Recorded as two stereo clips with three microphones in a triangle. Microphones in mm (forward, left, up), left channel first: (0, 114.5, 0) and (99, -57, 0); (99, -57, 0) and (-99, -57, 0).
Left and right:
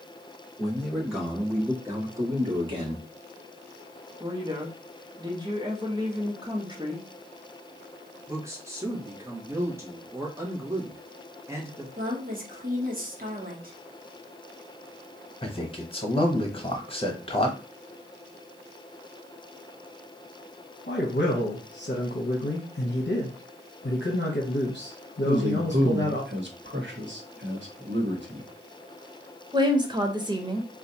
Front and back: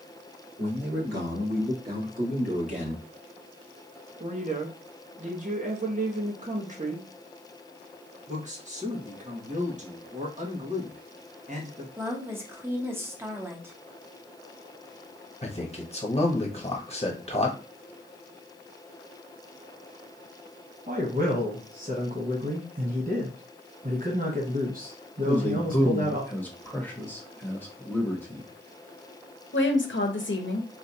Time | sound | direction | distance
0.6 | a man speaking | 150° right | 2.5 m
4.2 | a woman speaking | 125° right | 1.1 m
8.3 | a man speaking | 135° right | 1.3 m
12.0 | a woman speaking | 100° right | 1.1 m
15.4 | a man speaking | 55° left | 1.0 m
20.9 | a man speaking | 140° left | 0.9 m
25.2 | a man speaking | 80° right | 1.2 m
29.5 | a woman speaking | 10° left | 0.8 m